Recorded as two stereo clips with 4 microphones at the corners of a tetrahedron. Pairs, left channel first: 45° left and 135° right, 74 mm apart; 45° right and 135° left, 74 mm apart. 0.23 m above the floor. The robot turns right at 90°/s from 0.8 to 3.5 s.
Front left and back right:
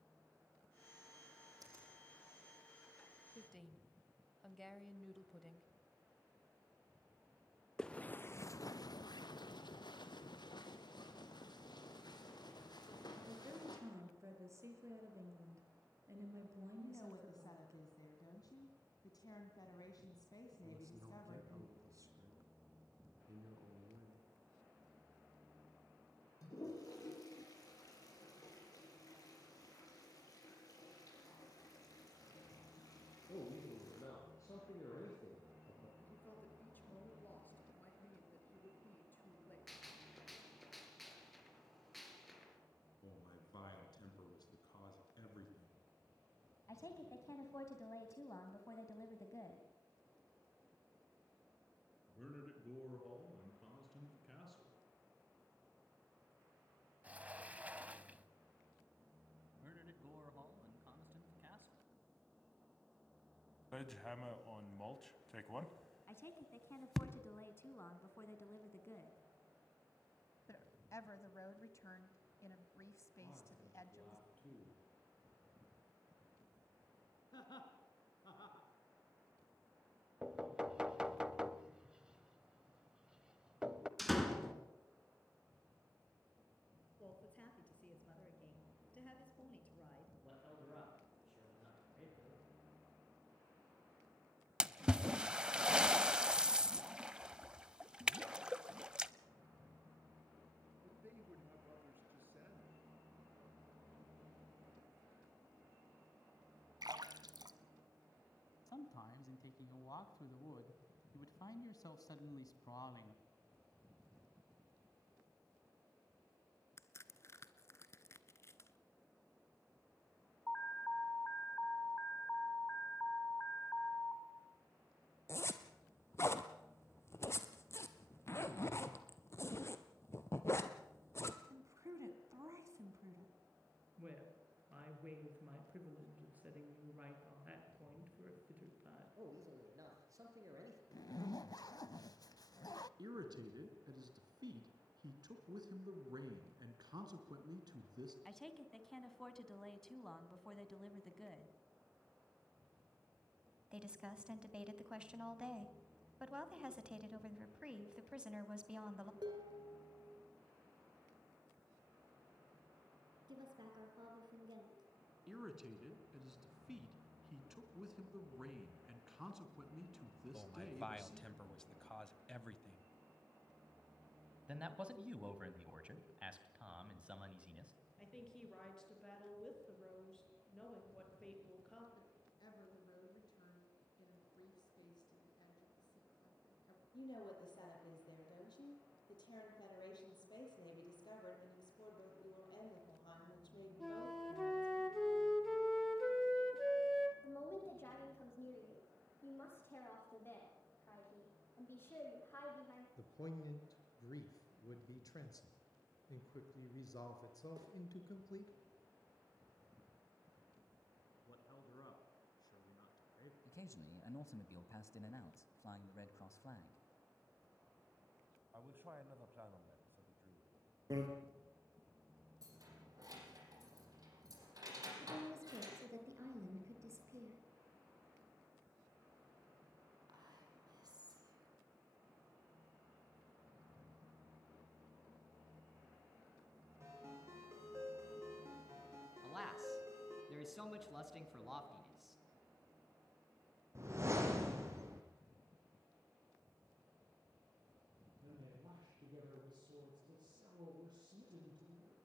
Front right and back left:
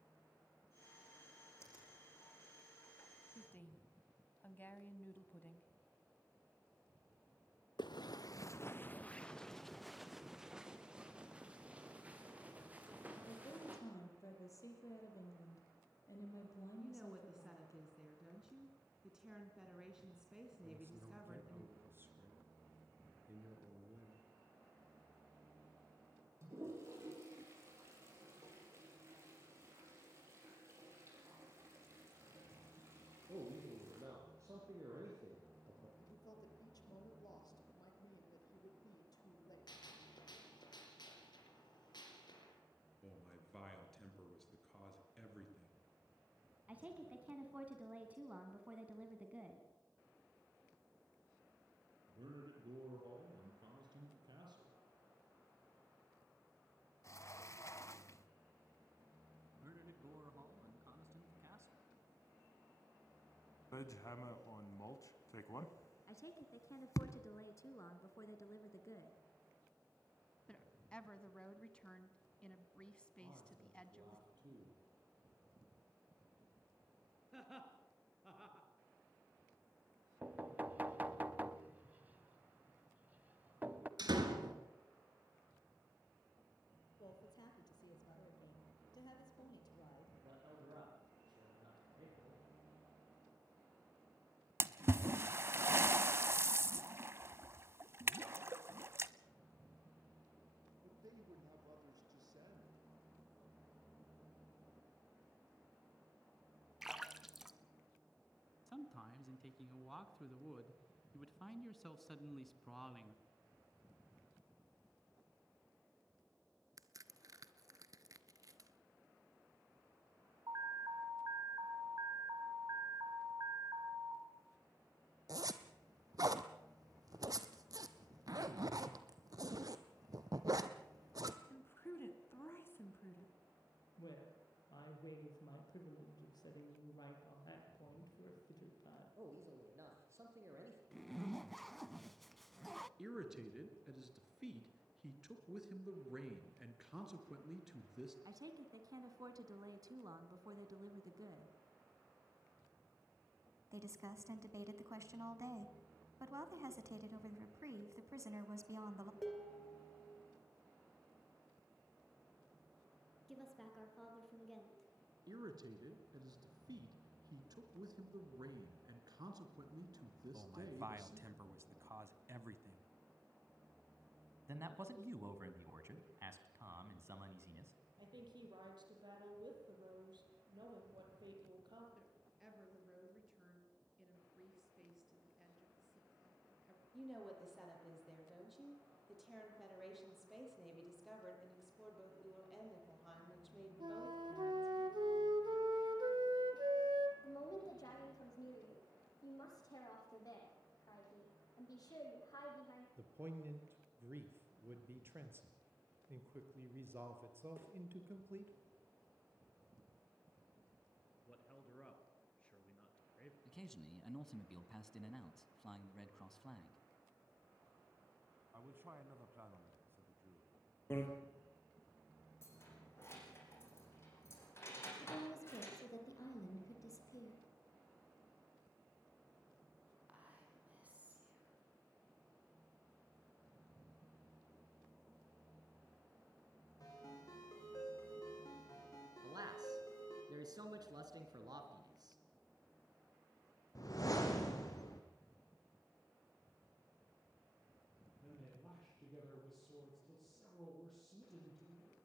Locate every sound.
1.6 s a finger snap: 100° right, 9.5 m; by 1.9 s 75° right, 9.5 m
3.4 s a woman speaking: 55° right, 1.1 m; by 5.7 s 40° right, 1.1 m
7.8 s footsteps: 35° right, 1.1 m; by 13.8 s 65° left, 5.5 m
13.2 s a woman speaking: 90° right, 6 m
16.8 s a woman speaking: 55° left, 2.5 m
20.6 s a man speaking: 170° right, 3.5 m
26.4 s a toilet flushing: 85° left, 7.5 m
33.3 s a man speaking: 85° left, 5.5 m
36.0 s a woman speaking: 20° right, 5 m
39.7 s a gunshot: 45° right, 5 m
43.0 s a man speaking: 40° left, 4 m
46.7 s a woman speaking: 70° left, 2.5 m
52.1 s a man speaking: 135° left, 5 m
57.0 s a sliding door: 70° right, 0.7 m
59.5 s a man speaking: 170° left, 2 m
63.7 s hammering: 40° right, 1.4 m
66.1 s a woman speaking: 5° right, 3 m
70.5 s a woman speaking: 25° left, 1.6 m
73.2 s a man speaking: 115° left, 6.5 m
77.3 s laughter: 50° left, 4 m
80.2 s knocking: 160° left, 1.0 m
84.0 s a door slam: 135° left, 2.5 m
87.0 s a woman speaking: 25° right, 5 m
90.2 s a man speaking: 140° left, 7 m
94.6 s a splash: 155° left, 0.7 m
100.8 s a man speaking: 160° left, 4 m
106.8 s a splash: 140° right, 1.2 m
108.7 s a man speaking: 40° left, 2 m
116.8 s a crack: 95° left, 1.0 m
120.5 s an alarm: 115° left, 3 m
125.3 s a zipper: 100° left, 1.4 m
131.5 s a woman speaking: 100° right, 3 m
134.0 s a woman speaking: 65° right, 5.5 m
139.2 s a man speaking: 175° right, 5.5 m
140.9 s a zipper: 40° left, 0.6 m
143.0 s a man speaking: 140° right, 4 m
148.2 s a woman speaking: 130° left, 2.5 m
153.7 s a woman speaking: 155° left, 2 m
159.2 s dishes clattering: 135° right, 3 m
163.3 s a woman speaking: 135° right, 5 m
165.3 s a man speaking: 140° left, 3.5 m
170.3 s a man speaking: 120° left, 1.3 m
174.5 s a man speaking: 160° left, 2 m
178.0 s a woman speaking: 125° left, 6.5 m
181.9 s a woman speaking: 50° left, 5 m
186.9 s a woman speaking: 45° left, 8 m
193.8 s a flute: 135° left, 3 m
197.2 s a woman speaking: 15° right, 9.5 m
203.0 s a man speaking: 75° left, 4 m
207.6 s footsteps: 165° right, 5 m
211.3 s a man speaking: 25° left, 3 m
213.4 s a man speaking: 35° left, 1.6 m
218.5 s a man speaking: straight behind, 1.8 m
220.9 s a bicycle bell: 105° right, 4 m
222.4 s keys jangling: 100° right, 6.5 m
225.0 s a woman speaking: 85° right, 5 m
230.1 s whispering: 155° right, 8.5 m
236.8 s a ringtone: 85° right, 7.5 m
239.2 s a man speaking: 140° left, 2.5 m
243.8 s a whoosh: 85° right, 3.5 m
248.2 s a man speaking: 130° right, 8 m